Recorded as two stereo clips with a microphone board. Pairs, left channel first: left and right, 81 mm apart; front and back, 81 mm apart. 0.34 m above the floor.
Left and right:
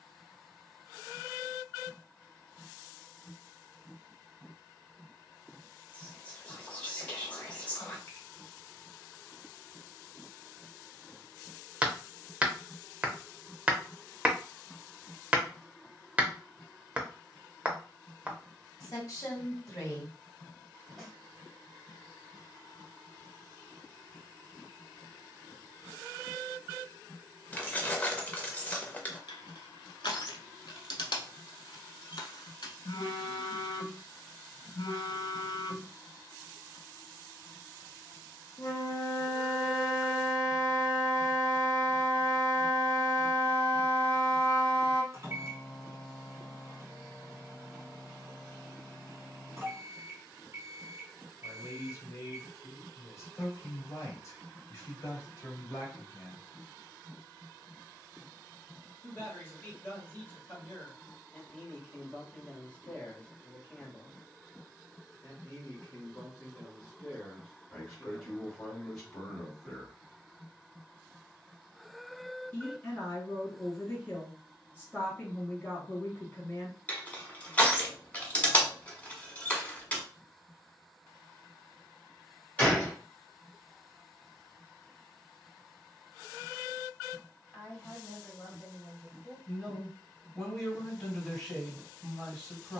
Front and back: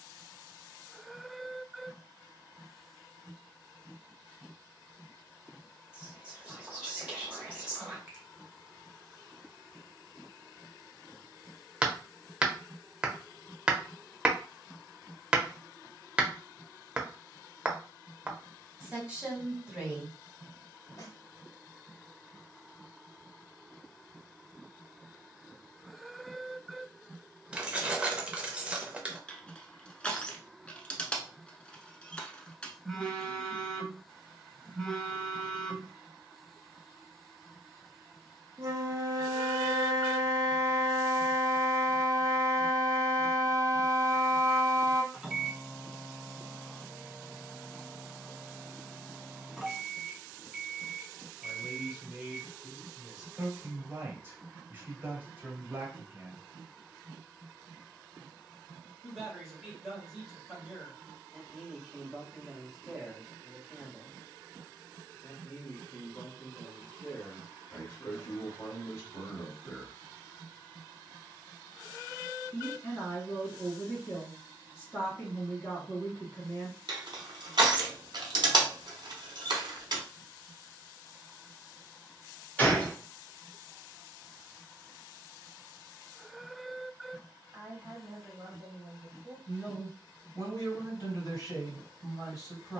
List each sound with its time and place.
5.9 s whispering: 135° left, 0.8 m
8.1 s a finger snap: 115° left, 1.6 m
11.8 s hammering: 130° right, 0.5 m
18.8 s a woman speaking: 110° left, 1.6 m
21.0 s a snare drum: straight ahead, 1.9 m
27.5 s keys jangling: 125° left, 0.6 m
29.3 s crushing: 80° left, 0.6 m
32.9 s a phone buzzing: 85° left, 0.6 m
38.6 s a flute: 130° left, 0.7 m
45.1 s a microwave: 95° right, 1.2 m
51.4 s a man speaking: 110° left, 1.4 m
53.3 s a man speaking: 125° left, 1.3 m
59.0 s a man speaking: 100° left, 1.2 m
61.3 s a man speaking: 85° left, 0.9 m
65.2 s a man speaking: 25° left, 1.2 m
67.7 s a man speaking: 5° left, 1.5 m
72.5 s a woman speaking: 35° left, 1.7 m
76.9 s crushing: 160° left, 0.9 m
82.6 s a gunshot: 45° left, 1.4 m
87.5 s a woman speaking: 135° left, 1.6 m
89.5 s a man speaking: straight ahead, 1.9 m